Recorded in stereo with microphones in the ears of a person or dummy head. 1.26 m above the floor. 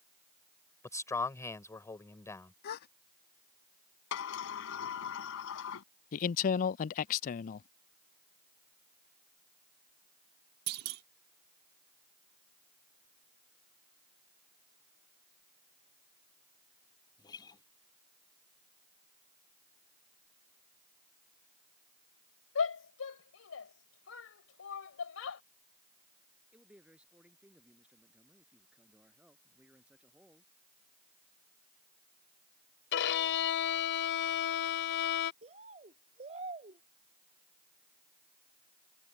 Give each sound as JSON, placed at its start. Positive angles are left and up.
{"t": 0.8, "sound": "a man speaking", "side_deg": 20}
{"t": 2.6, "sound": "a gasp", "side_deg": 60}
{"t": 4.1, "sound": "a sliding door", "side_deg": 80}
{"t": 6.1, "sound": "a man speaking", "side_deg": 45}
{"t": 10.7, "sound": "a clunk", "side_deg": -55}
{"t": 17.2, "sound": "a guitar", "side_deg": 20}
{"t": 22.6, "sound": "a shout", "side_deg": 90}
{"t": 26.5, "sound": "a man speaking", "side_deg": -10}
{"t": 32.9, "sound": "a violin", "side_deg": 65}
{"t": 35.4, "sound": "a bird", "side_deg": -35}